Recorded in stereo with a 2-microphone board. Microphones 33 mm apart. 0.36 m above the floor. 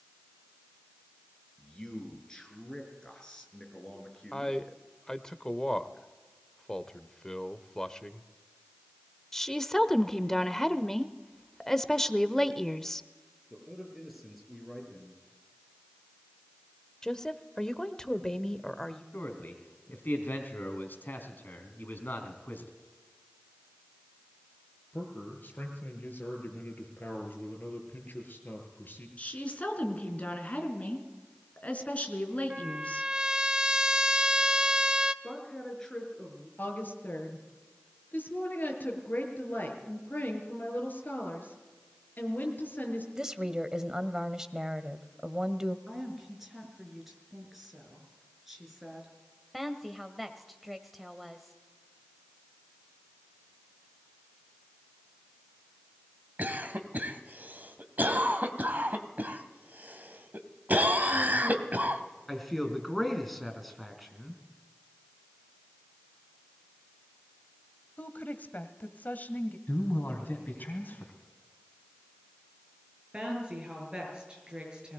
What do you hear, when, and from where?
1.6 s a man speaking: 15° left (ahead or behind), 6 m
4.3 s a man speaking: 20° left (ahead or behind), 1.0 m
9.3 s a woman speaking: 10° left (ahead or behind), 0.8 m
13.5 s a man speaking: 5° right (ahead or behind), 6 m
17.0 s a woman speaking: 20° left (ahead or behind), 1.3 m
19.1 s a man speaking: 70° left (ahead or behind), 3.5 m
24.9 s a man speaking: 60° left (ahead or behind), 5.5 m
29.2 s a woman speaking: 40° left (ahead or behind), 4 m
32.5 s a trumpet: 30° right (ahead or behind), 1.2 m
35.2 s a woman speaking: 15° left (ahead or behind), 5.5 m
36.6 s a woman speaking: 55° left (ahead or behind), 5.5 m
43.1 s a woman speaking: 15° right (ahead or behind), 1.4 m
45.9 s a woman speaking: 10° right (ahead or behind), 6 m
49.5 s a woman speaking: centre (ahead or behind), 1.4 m
56.4 s a cough: 60° right (ahead or behind), 2.5 m
62.3 s a man speaking: centre (ahead or behind), 3.5 m
68.0 s a woman speaking: 60° left (ahead or behind), 1.6 m
69.7 s a man speaking: 65° left (ahead or behind), 3 m
73.1 s a woman speaking: 30° right (ahead or behind), 7.5 m